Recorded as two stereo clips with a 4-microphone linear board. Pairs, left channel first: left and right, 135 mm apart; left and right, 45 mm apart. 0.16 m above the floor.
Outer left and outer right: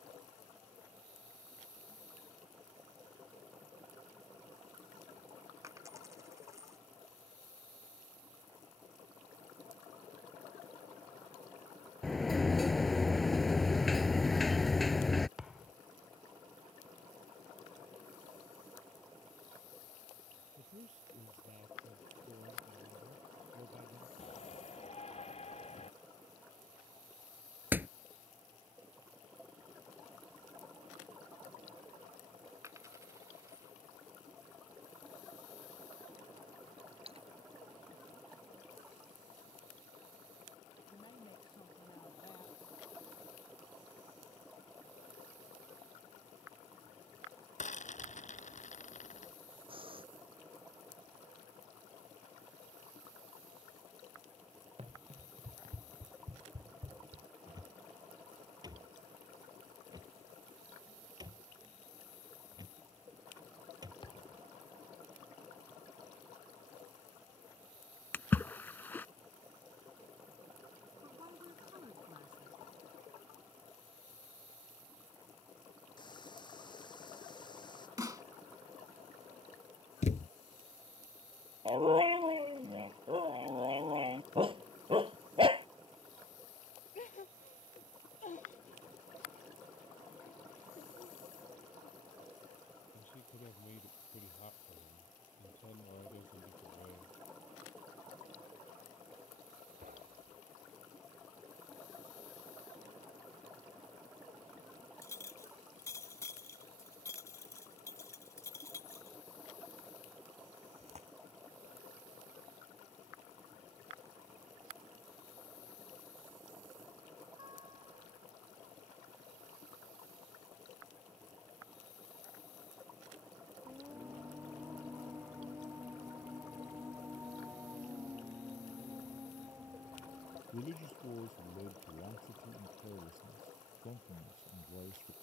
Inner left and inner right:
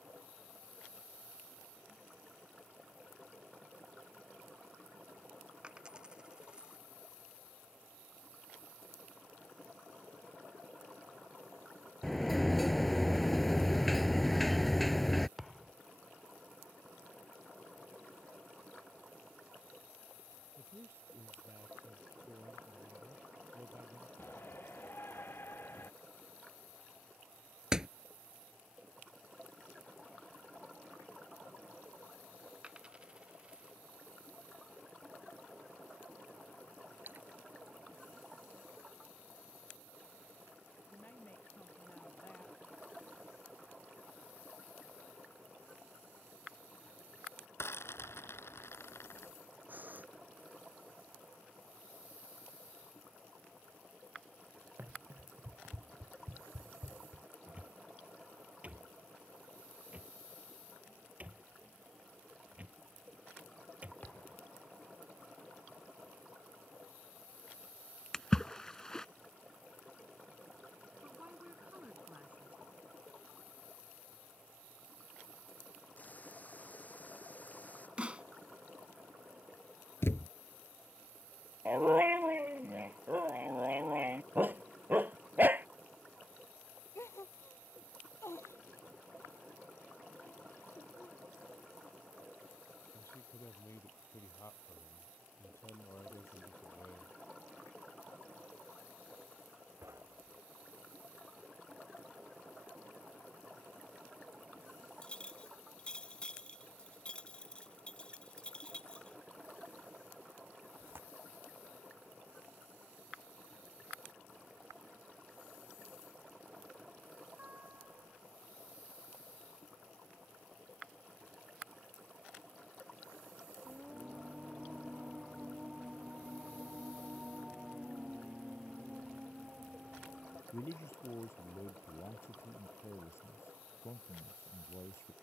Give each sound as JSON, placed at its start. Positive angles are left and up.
{"t": 5.6, "sound": "a dropped coin", "side_deg": -25}
{"t": 12.0, "sound": "a sliding door", "side_deg": 0}
{"t": 15.4, "sound": "a thud", "side_deg": -5}
{"t": 20.6, "sound": "a man speaking", "side_deg": -65}
{"t": 24.2, "sound": "a shout", "side_deg": 50}
{"t": 27.7, "sound": "a door slam", "side_deg": -15}
{"t": 32.6, "sound": "a dropped coin", "side_deg": -20}
{"t": 37.0, "sound": "a splash", "side_deg": -50}
{"t": 40.9, "sound": "a woman speaking", "side_deg": 35}
{"t": 47.6, "sound": "a rattle", "side_deg": 65}
{"t": 49.7, "sound": "breathing", "side_deg": -40}
{"t": 54.8, "sound": "running footsteps", "side_deg": -50}
{"t": 57.5, "sound": "a cupboard door", "side_deg": -30}
{"t": 64.0, "sound": "a thud", "side_deg": 35}
{"t": 68.1, "sound": "a splash", "side_deg": 15}
{"t": 71.0, "sound": "a woman speaking", "side_deg": -35}
{"t": 76.0, "sound": "a hiss", "side_deg": 35}
{"t": 78.0, "sound": "a snare drum", "side_deg": -25}
{"t": 80.0, "sound": "a thud", "side_deg": 65}
{"t": 81.7, "sound": "a dog barking", "side_deg": -40}
{"t": 87.0, "sound": "a gasp", "side_deg": 80}
{"t": 92.9, "sound": "a man speaking", "side_deg": 70}
{"t": 99.8, "sound": "knocking", "side_deg": -75}
{"t": 105.0, "sound": "a clink", "side_deg": 25}
{"t": 110.8, "sound": "tearing paper", "side_deg": -55}
{"t": 117.4, "sound": "a guitar", "side_deg": -35}
{"t": 123.7, "sound": "singing", "side_deg": -15}
{"t": 130.5, "sound": "a man speaking", "side_deg": 70}